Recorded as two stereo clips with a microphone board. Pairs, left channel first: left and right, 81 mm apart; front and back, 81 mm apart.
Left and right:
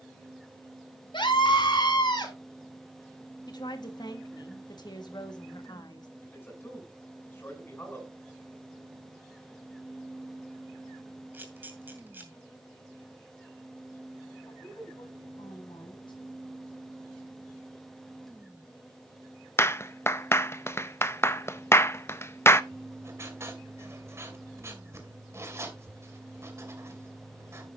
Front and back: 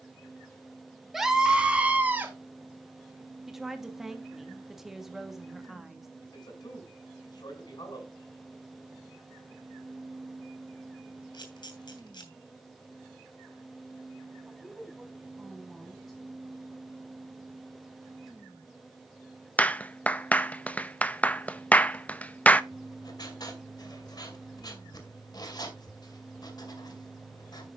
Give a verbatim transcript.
She tried to thank me. The tears rose in her eyes. It's a tooth. Sure to be hollow.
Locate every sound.
1.1 s a scream: 95° left, 2.5 m; by 2.3 s 115° left, 3.5 m
3.5 s a woman speaking: 95° left, 1.5 m
6.2 s a man speaking: 30° left, 7.5 m
11.3 s a camera shutter: 25° right, 2.5 m
14.4 s a woman speaking: 90° left, 5 m
19.6 s a clap: 60° left, 0.6 m
22.7 s writing: 35° right, 2.5 m